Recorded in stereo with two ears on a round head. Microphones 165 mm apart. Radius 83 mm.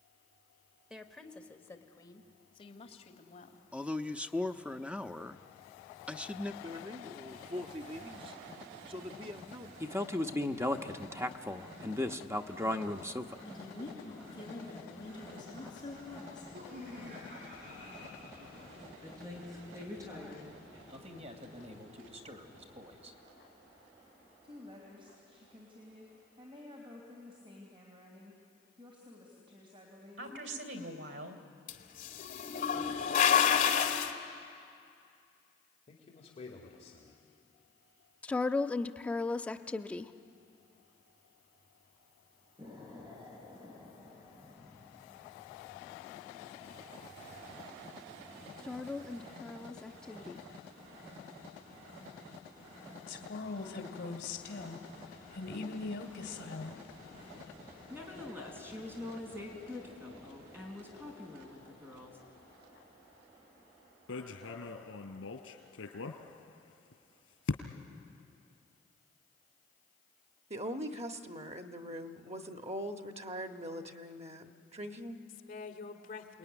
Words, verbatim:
They are princesses, said the queen, so you must treat them well. Although you swore for an hour, I should nip their worthy ladies, so that we have no... He felt he was being delicate and tactful, and this about the drawing room sofa. Nothing yet had been able to disturb his poise. Two letters, she continued, and they are both in the same handwriting. Your solicitors, I believe. After sitting a while... I think you must wait a little, son. Startled into perilous activity. Startled into perilous activity. Squirrels have grown still, and even the oak is silent. Nevertheless, she was known as a good fellow, and was popular with the girls. Wedge hammer on mulch, take one. The only customer in the room was an old, retired military man, drinking... Spare your breath,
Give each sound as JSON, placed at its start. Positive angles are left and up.
{"t": 0.9, "sound": "a woman speaking", "side_deg": -5, "distance_m": 1.6}
{"t": 3.7, "sound": "a man speaking", "side_deg": -5, "distance_m": 0.7}
{"t": 6.6, "sound": "a man speaking", "side_deg": -30, "distance_m": 0.9}
{"t": 9.8, "sound": "a man speaking", "side_deg": -15, "distance_m": 0.8}
{"t": 13.4, "sound": "a woman speaking", "side_deg": 25, "distance_m": 9.0}
{"t": 16.5, "sound": "laughter", "side_deg": -55, "distance_m": 6.5}
{"t": 19.0, "sound": "a woman speaking", "side_deg": -20, "distance_m": 7.0}
{"t": 20.9, "sound": "a man speaking", "side_deg": -35, "distance_m": 2.5}
{"t": 24.4, "sound": "a woman speaking", "side_deg": -30, "distance_m": 3.0}
{"t": 30.2, "sound": "a woman speaking", "side_deg": -70, "distance_m": 3.0}
{"t": 31.7, "sound": "a toilet flushing", "side_deg": 45, "distance_m": 1.9}
{"t": 35.9, "sound": "a man speaking", "side_deg": 35, "distance_m": 2.5}
{"t": 38.2, "sound": "a woman speaking", "side_deg": 10, "distance_m": 0.6}
{"t": 42.6, "sound": "an explosion", "side_deg": -25, "distance_m": 6.0}
{"t": 48.6, "sound": "a woman speaking", "side_deg": 5, "distance_m": 0.8}
{"t": 53.1, "sound": "a woman speaking", "side_deg": 65, "distance_m": 2.5}
{"t": 57.9, "sound": "a woman speaking", "side_deg": -15, "distance_m": 4.5}
{"t": 64.1, "sound": "hammering", "side_deg": 80, "distance_m": 2.5}
{"t": 70.5, "sound": "a woman speaking", "side_deg": -35, "distance_m": 1.1}
{"t": 75.3, "sound": "a woman speaking", "side_deg": 45, "distance_m": 1.9}